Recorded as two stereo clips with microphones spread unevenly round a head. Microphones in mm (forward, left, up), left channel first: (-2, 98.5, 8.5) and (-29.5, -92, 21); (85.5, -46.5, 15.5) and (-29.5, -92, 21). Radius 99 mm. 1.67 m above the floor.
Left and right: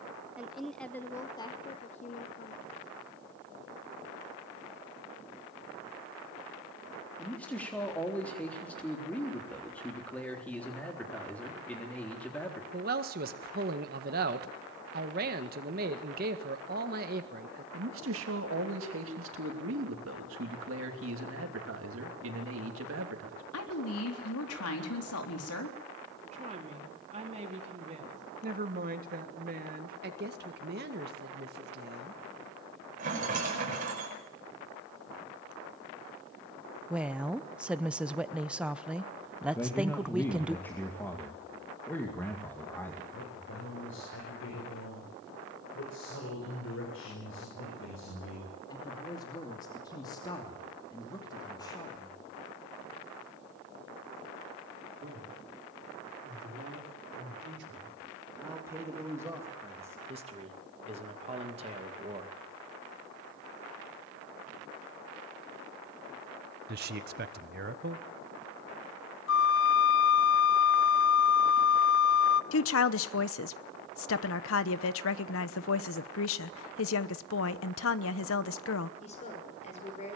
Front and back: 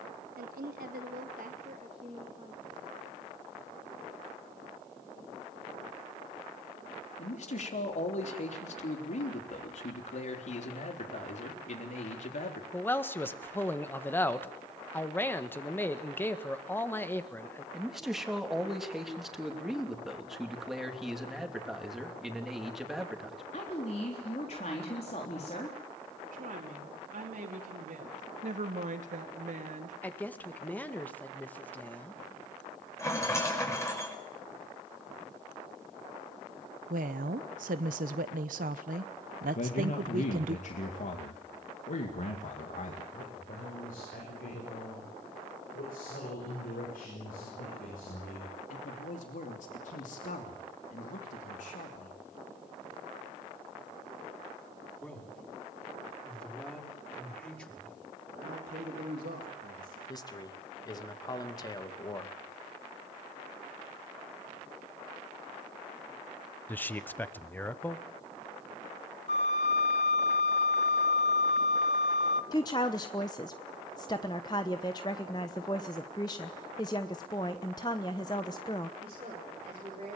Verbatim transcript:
an inevitable factor of human contact. Mister Shaw always hastens to agree with those who declare he is an advertiser in an age of advertising. While she was pulling of it out, I ran to the maid and gave her all my apron. And Mister Shaw always hastens to agree with those who declare he is an advertiser in an age of advertising. I believe you are trying to insult me, sir. Try me. I may be convinced. Never mind that man. A guest with manners, said Missus Dale. Well, said Missus Whitney softly, let's think what we can do. That your father, or your grandfather either. Look, bells, aggregate all. Let's settle on the direction and some confidence in you. And the boy's words became stubborn and looked at him sharply. Well, with love and hatred. Al Qaeda goes off, class. History is an appalling tale of war. Does she expect a miracle? Two childish voices. Stepan Arkadyevitch recognized the voices of Grisha, his youngest boy, and Tanya, his eldest girl. He spoke as we rarely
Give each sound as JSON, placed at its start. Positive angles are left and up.
{"t": 0.4, "sound": "a woman speaking", "azimuth_deg": 180, "distance_m": 1.3}
{"t": 7.2, "sound": "a man speaking", "azimuth_deg": 0, "distance_m": 3.5}
{"t": 12.7, "sound": "a man speaking", "azimuth_deg": -50, "distance_m": 1.8}
{"t": 17.7, "sound": "a man speaking", "azimuth_deg": -70, "distance_m": 3.0}
{"t": 23.5, "sound": "a woman speaking", "azimuth_deg": 80, "distance_m": 4.0}
{"t": 26.3, "sound": "a woman speaking", "azimuth_deg": -155, "distance_m": 3.5}
{"t": 28.4, "sound": "a woman speaking", "azimuth_deg": -140, "distance_m": 2.5}
{"t": 30.0, "sound": "a woman speaking", "azimuth_deg": -55, "distance_m": 2.5}
{"t": 33.0, "sound": "a rattle", "azimuth_deg": -45, "distance_m": 5.5}
{"t": 36.9, "sound": "a woman speaking", "azimuth_deg": 180, "distance_m": 0.8}
{"t": 39.5, "sound": "a man speaking", "azimuth_deg": 0, "distance_m": 2.0}
{"t": 43.1, "sound": "a man speaking", "azimuth_deg": 55, "distance_m": 6.0}
{"t": 48.7, "sound": "a man speaking", "azimuth_deg": 10, "distance_m": 2.5}
{"t": 55.0, "sound": "a man speaking", "azimuth_deg": -60, "distance_m": 6.0}
{"t": 58.4, "sound": "a man speaking", "azimuth_deg": -175, "distance_m": 3.5}
{"t": 60.1, "sound": "a man speaking", "azimuth_deg": -35, "distance_m": 2.5}
{"t": 66.7, "sound": "a man speaking", "azimuth_deg": -55, "distance_m": 1.2}
{"t": 69.3, "sound": "a flute", "azimuth_deg": 65, "distance_m": 0.6}
{"t": 72.5, "sound": "a woman speaking", "azimuth_deg": 90, "distance_m": 0.9}
{"t": 79.0, "sound": "a woman speaking", "azimuth_deg": 140, "distance_m": 6.0}